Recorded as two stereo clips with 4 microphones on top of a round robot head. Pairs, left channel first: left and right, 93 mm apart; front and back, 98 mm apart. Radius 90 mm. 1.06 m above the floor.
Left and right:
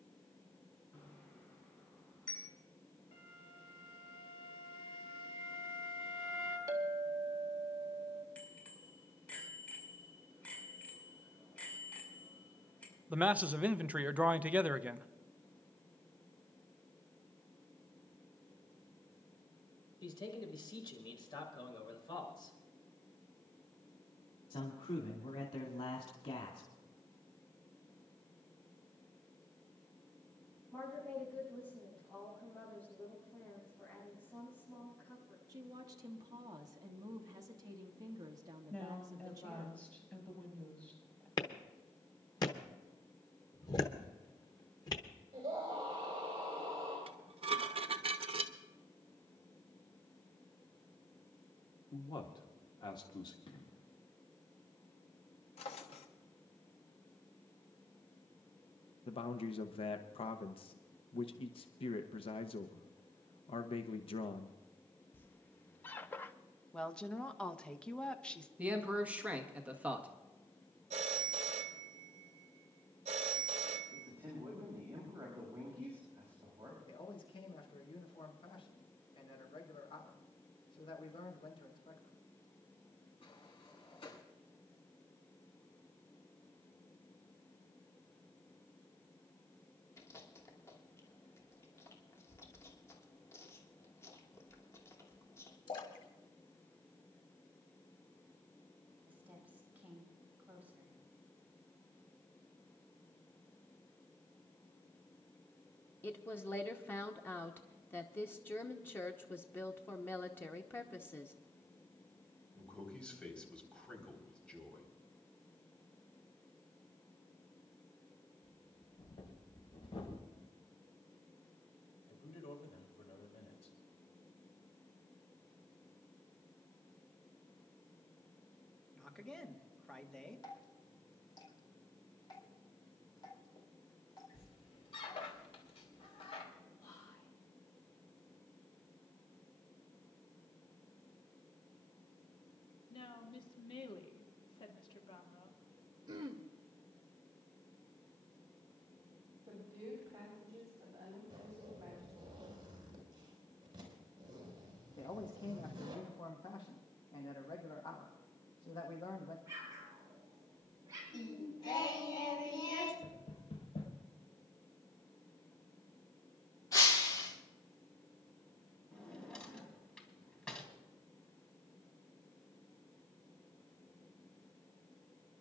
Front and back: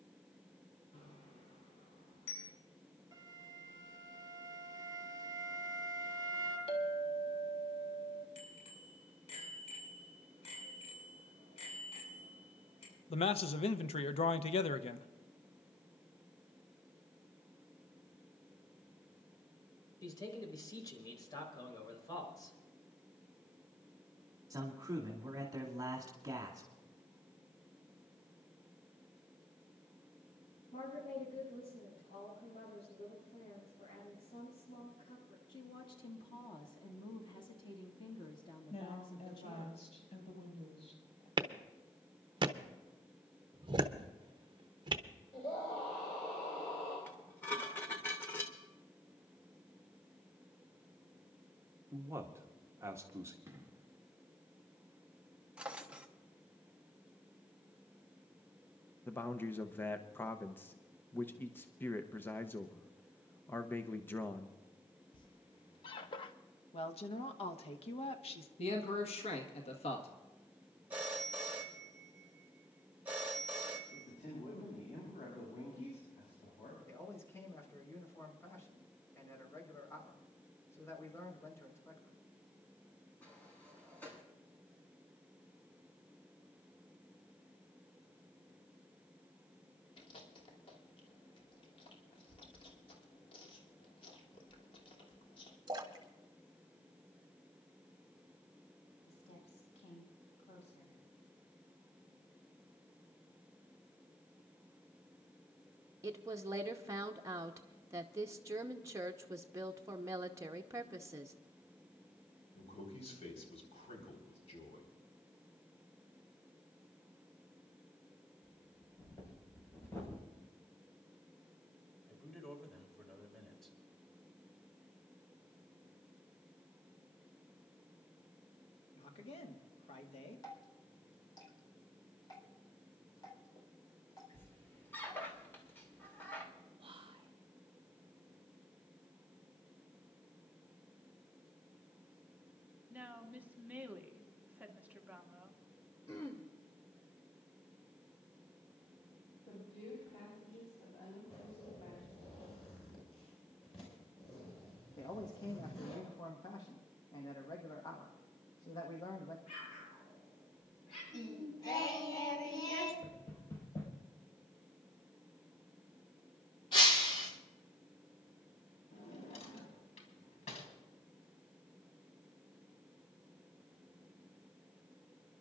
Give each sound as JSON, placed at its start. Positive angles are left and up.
{"t": 0.9, "sound": "a bicycle bell", "azimuth_deg": 20, "distance_m": 8.5}
{"t": 3.1, "sound": "a flute", "azimuth_deg": 130, "distance_m": 4.5}
{"t": 6.7, "sound": "a clink", "azimuth_deg": -35, "distance_m": 1.6}
{"t": 8.3, "sound": "a bicycle bell", "azimuth_deg": 15, "distance_m": 5.5}
{"t": 13.1, "sound": "a man speaking", "azimuth_deg": -15, "distance_m": 0.7}
{"t": 20.0, "sound": "a man speaking", "azimuth_deg": 50, "distance_m": 4.5}
{"t": 24.5, "sound": "a man speaking", "azimuth_deg": 130, "distance_m": 2.5}
{"t": 30.7, "sound": "a woman speaking", "azimuth_deg": 10, "distance_m": 8.5}
{"t": 35.5, "sound": "a woman speaking", "azimuth_deg": -40, "distance_m": 1.7}
{"t": 38.7, "sound": "a woman speaking", "azimuth_deg": 15, "distance_m": 6.5}
{"t": 41.4, "sound": "a clap", "azimuth_deg": 140, "distance_m": 0.9}
{"t": 45.3, "sound": "a scream", "azimuth_deg": -45, "distance_m": 5.5}
{"t": 47.1, "sound": "dishes clattering", "azimuth_deg": -70, "distance_m": 1.0}
{"t": 51.9, "sound": "a man speaking", "azimuth_deg": 120, "distance_m": 1.1}
{"t": 53.5, "sound": "an explosion", "azimuth_deg": 115, "distance_m": 1.5}
{"t": 55.6, "sound": "a drawer", "azimuth_deg": 100, "distance_m": 1.1}
{"t": 59.1, "sound": "a man speaking", "azimuth_deg": 70, "distance_m": 0.8}
{"t": 65.1, "sound": "a squeak", "azimuth_deg": 25, "distance_m": 0.6}
{"t": 66.7, "sound": "a woman speaking", "azimuth_deg": 10, "distance_m": 1.2}
{"t": 68.6, "sound": "a man speaking", "azimuth_deg": -15, "distance_m": 1.5}
{"t": 70.9, "sound": "a phone ringing", "azimuth_deg": -100, "distance_m": 0.7}
{"t": 73.9, "sound": "a man speaking", "azimuth_deg": -25, "distance_m": 6.5}
{"t": 76.9, "sound": "a man speaking", "azimuth_deg": 65, "distance_m": 4.5}
{"t": 83.2, "sound": "a sliding door", "azimuth_deg": 75, "distance_m": 7.0}
{"t": 90.0, "sound": "chewing", "azimuth_deg": 30, "distance_m": 3.0}
{"t": 95.7, "sound": "a splash", "azimuth_deg": 135, "distance_m": 1.8}
{"t": 99.0, "sound": "a woman speaking", "azimuth_deg": -20, "distance_m": 6.0}
{"t": 106.0, "sound": "a woman speaking", "azimuth_deg": 145, "distance_m": 0.9}
{"t": 112.5, "sound": "a man speaking", "azimuth_deg": 10, "distance_m": 4.0}
{"t": 118.4, "sound": "breathing", "azimuth_deg": 65, "distance_m": 5.0}
{"t": 122.1, "sound": "a man speaking", "azimuth_deg": 90, "distance_m": 4.5}
{"t": 128.9, "sound": "a man speaking", "azimuth_deg": 5, "distance_m": 1.7}
{"t": 130.4, "sound": "dripping", "azimuth_deg": 50, "distance_m": 4.0}
{"t": 134.3, "sound": "a squeak", "azimuth_deg": 70, "distance_m": 3.0}
{"t": 136.8, "sound": "whispering", "azimuth_deg": 150, "distance_m": 1.0}
{"t": 142.9, "sound": "a woman speaking", "azimuth_deg": 110, "distance_m": 1.3}
{"t": 146.1, "sound": "throat clearing", "azimuth_deg": -65, "distance_m": 0.9}
{"t": 149.5, "sound": "a woman speaking", "azimuth_deg": -35, "distance_m": 6.5}
{"t": 151.3, "sound": "a zipper", "azimuth_deg": -50, "distance_m": 5.5}
{"t": 155.0, "sound": "a man speaking", "azimuth_deg": 50, "distance_m": 1.5}
{"t": 159.5, "sound": "an explosion", "azimuth_deg": -40, "distance_m": 7.5}
{"t": 161.1, "sound": "singing", "azimuth_deg": 50, "distance_m": 5.5}
{"t": 163.0, "sound": "knocking", "azimuth_deg": 65, "distance_m": 5.5}
{"t": 166.7, "sound": "breaking glass", "azimuth_deg": 40, "distance_m": 7.0}
{"t": 168.9, "sound": "a drawer", "azimuth_deg": 10, "distance_m": 3.0}